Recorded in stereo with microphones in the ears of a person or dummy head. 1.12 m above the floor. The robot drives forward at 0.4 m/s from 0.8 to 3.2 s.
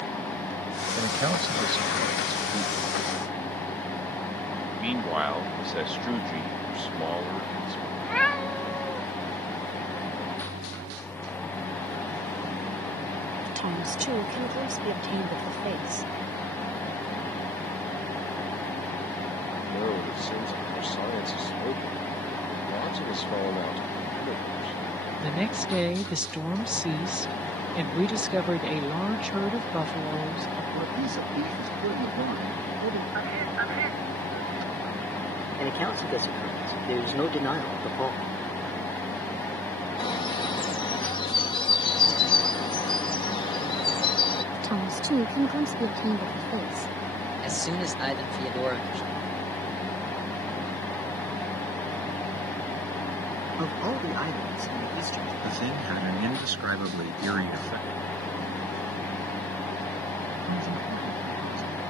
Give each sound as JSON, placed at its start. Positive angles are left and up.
{"t": 1.0, "sound": "a man speaking", "side_deg": -20}
{"t": 4.8, "sound": "a man speaking", "side_deg": 0}
{"t": 8.0, "sound": "a cat meowing", "side_deg": 10}
{"t": 13.4, "sound": "a woman speaking", "side_deg": -35}
{"t": 19.6, "sound": "a man speaking", "side_deg": 30}
{"t": 25.2, "sound": "a woman speaking", "side_deg": 0}
{"t": 30.7, "sound": "a man speaking", "side_deg": -80}
{"t": 33.1, "sound": "a man speaking", "side_deg": -70}
{"t": 35.6, "sound": "a man speaking", "side_deg": 15}
{"t": 40.0, "sound": "a bird", "side_deg": 30}
{"t": 44.5, "sound": "a woman speaking", "side_deg": -15}
{"t": 47.4, "sound": "a man speaking", "side_deg": 0}
{"t": 53.6, "sound": "a man speaking", "side_deg": -10}
{"t": 55.4, "sound": "a man speaking", "side_deg": -90}
{"t": 60.5, "sound": "a man speaking", "side_deg": -70}